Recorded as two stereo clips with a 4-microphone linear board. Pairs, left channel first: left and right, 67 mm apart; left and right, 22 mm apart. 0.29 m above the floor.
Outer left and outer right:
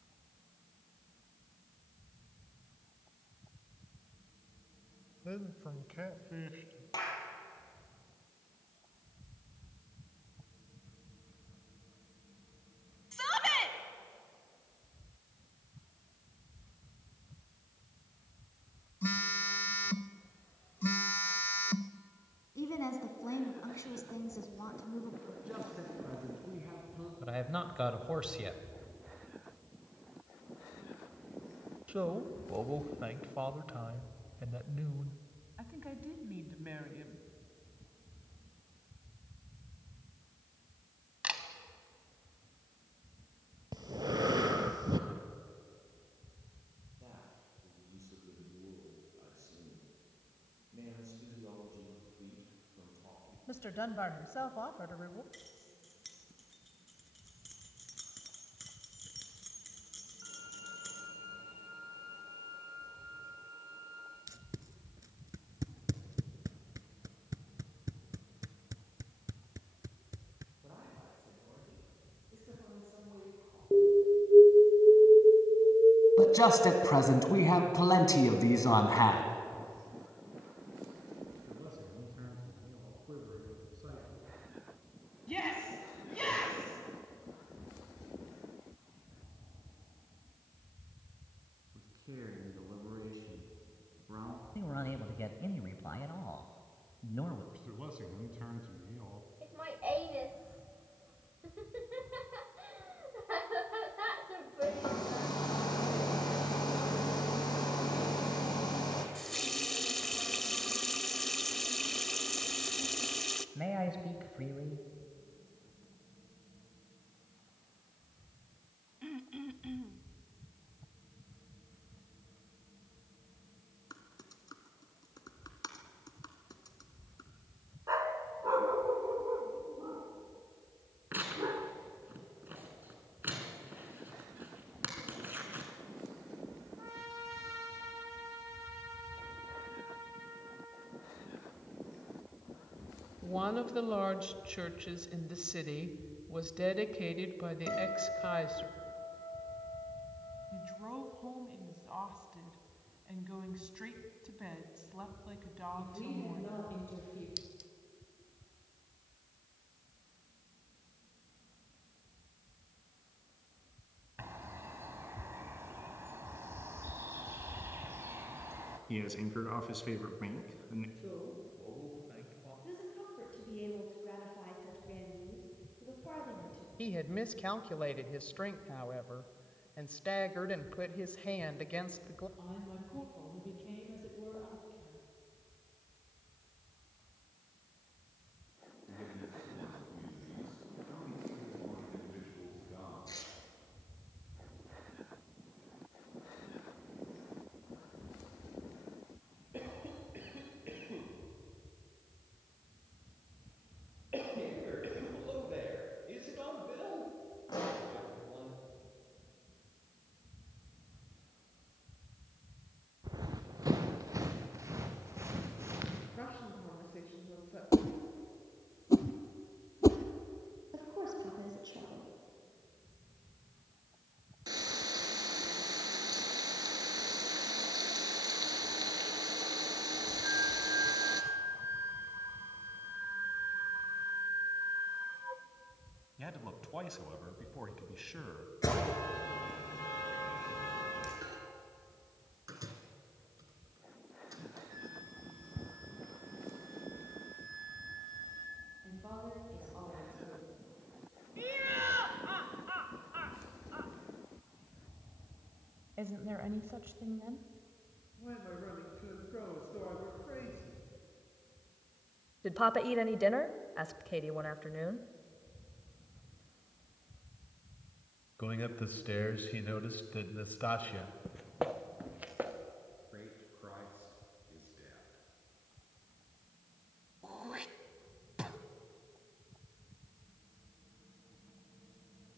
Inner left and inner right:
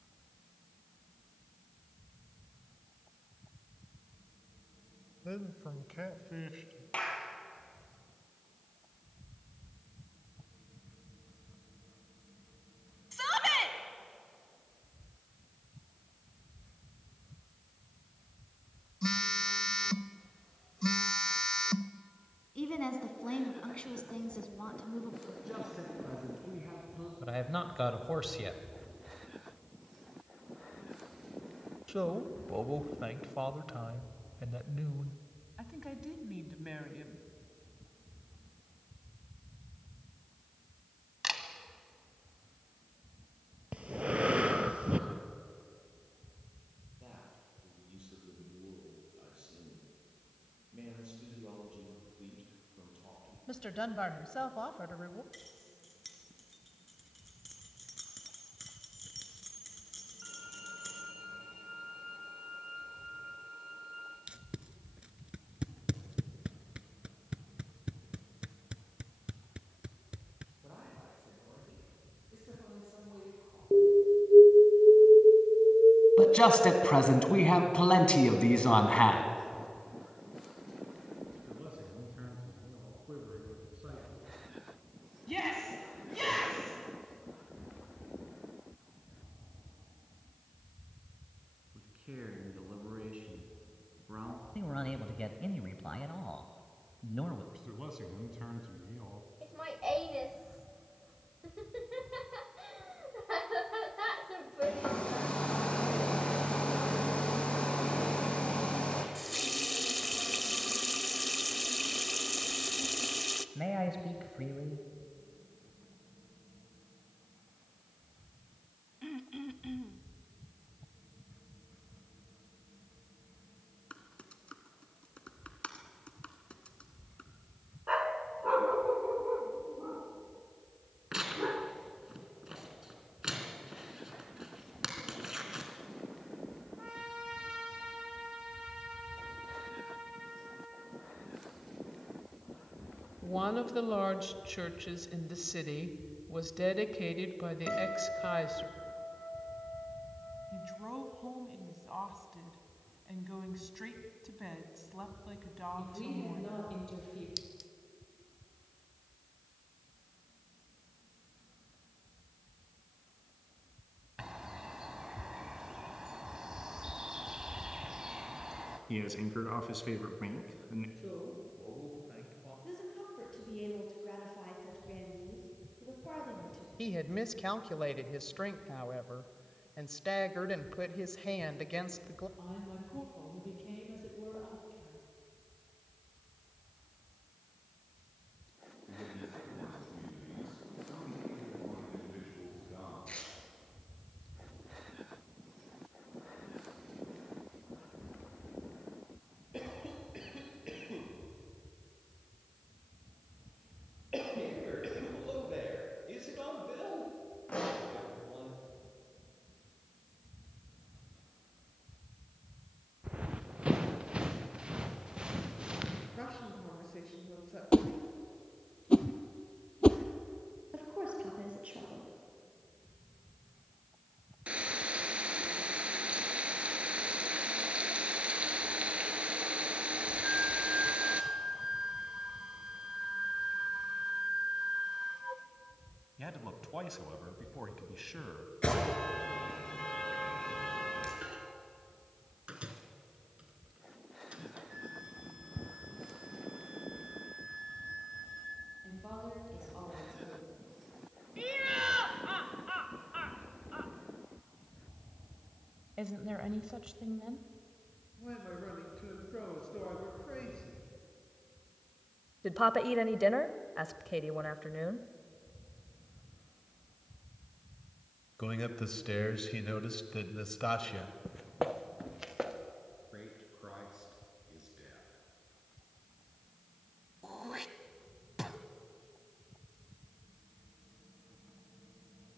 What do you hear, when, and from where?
5.2 s a man speaking: 20° left (ahead or behind), 0.9 m; by 6.8 s 30° right (ahead or behind), 1.9 m
6.9 s a clap: 70° left (ahead or behind), 5.5 m
13.1 s a shout: 5° left (ahead or behind), 2.5 m
19.0 s a phone buzzing: 30° left (ahead or behind), 0.5 m
22.6 s a woman speaking: 50° left (ahead or behind), 2.5 m
25.3 s a man speaking: 15° right (ahead or behind), 3 m
27.2 s a man speaking: 10° right (ahead or behind), 1.5 m
31.9 s a man speaking: 20° right (ahead or behind), 1.2 m
35.6 s a woman speaking: 25° right (ahead or behind), 2 m
41.2 s a camera shutter: 15° right (ahead or behind), 2 m
43.7 s breathing: 85° right, 1.6 m
47.0 s a man speaking: 50° right (ahead or behind), 9 m
53.5 s a woman speaking: 40° left (ahead or behind), 1.2 m
55.3 s keys jangling: centre (ahead or behind), 3 m
60.2 s a violin: 60° right (ahead or behind), 5.5 m
64.3 s tape being pulled: 60° right (ahead or behind), 0.7 m
70.6 s a man speaking: 40° right (ahead or behind), 8 m
73.7 s an alarm: 5° left (ahead or behind), 6 m
76.2 s a man speaking: 60° left (ahead or behind), 3 m
81.3 s a man speaking: 70° right (ahead or behind), 4 m
85.3 s a shout: 15° left (ahead or behind), 3 m
91.7 s a man speaking: 70° right (ahead or behind), 3.5 m
94.5 s a man speaking: 40° left (ahead or behind), 1.5 m
97.5 s a man speaking: 15° right (ahead or behind), 2.5 m
99.4 s laughter: 25° right (ahead or behind), 0.9 m
104.6 s a hair dryer: 85° left, 3.5 m
109.2 s a running tap: 5° left (ahead or behind), 0.8 m
113.5 s a man speaking: 10° right (ahead or behind), 1.7 m
119.0 s throat clearing: 15° right (ahead or behind), 0.8 m
123.9 s typing on a keyboard: 70° left (ahead or behind), 1.8 m
127.9 s a dog barking: 55° right (ahead or behind), 1.5 m
131.1 s tearing paper: 30° right (ahead or behind), 3.5 m
136.8 s a trumpet: 50° right (ahead or behind), 5 m
143.2 s a woman speaking: 10° right (ahead or behind), 1.4 m
147.7 s a guitar: 75° left (ahead or behind), 4.5 m
150.5 s a woman speaking: 15° right (ahead or behind), 2.5 m
155.8 s a woman speaking: 30° left (ahead or behind), 9 m
157.4 s a clink: 15° right (ahead or behind), 0.8 m
164.2 s a bird: 40° right (ahead or behind), 2.0 m
168.9 s a man speaking: centre (ahead or behind), 2.5 m
171.0 s a man speaking: 5° right (ahead or behind), 5.5 m
172.6 s a woman speaking: 20° left (ahead or behind), 7.5 m
176.8 s a woman speaking: 20° left (ahead or behind), 1.0 m
182.4 s a woman speaking: 5° left (ahead or behind), 9 m
188.9 s a man speaking: 15° left (ahead or behind), 6.5 m
193.1 s tearing paper: 70° left (ahead or behind), 3.5 m
199.5 s a cough: 30° right (ahead or behind), 6.5 m
204.4 s a man speaking: 20° right (ahead or behind), 8.5 m
207.5 s a pop: 85° left, 9.5 m
213.0 s running footsteps: 75° right (ahead or behind), 1.6 m; by 216.1 s 40° right (ahead or behind), 4 m
216.2 s a woman speaking: 25° left (ahead or behind), 6 m
217.7 s a whoosh: 55° left (ahead or behind), 1.3 m
220.7 s a woman speaking: 80° right, 6 m
224.5 s frying: 80° right, 1.5 m
230.2 s a flute: 35° right (ahead or behind), 1.8 m
236.2 s a man speaking: 5° right (ahead or behind), 2 m
238.6 s an alarm: 60° left (ahead or behind), 6.5 m
241.2 s a microwave: 60° right (ahead or behind), 2.5 m
244.7 s a flute: 60° right (ahead or behind), 7.5 m
248.8 s a woman speaking: 25° right (ahead or behind), 8.5 m
251.4 s laughter: 40° right (ahead or behind), 1.5 m
256.0 s a woman speaking: 35° right (ahead or behind), 1.5 m
258.2 s a man speaking: 35° left (ahead or behind), 6 m
262.4 s a woman speaking: centre (ahead or behind), 0.9 m
268.4 s a man speaking: 25° left (ahead or behind), 1.6 m
271.2 s footsteps: 5° left (ahead or behind), 1.3 m; by 272.6 s 25° right (ahead or behind), 3 m
273.1 s a man speaking: 30° right (ahead or behind), 4.5 m
277.2 s throat clearing: 15° right (ahead or behind), 1.3 m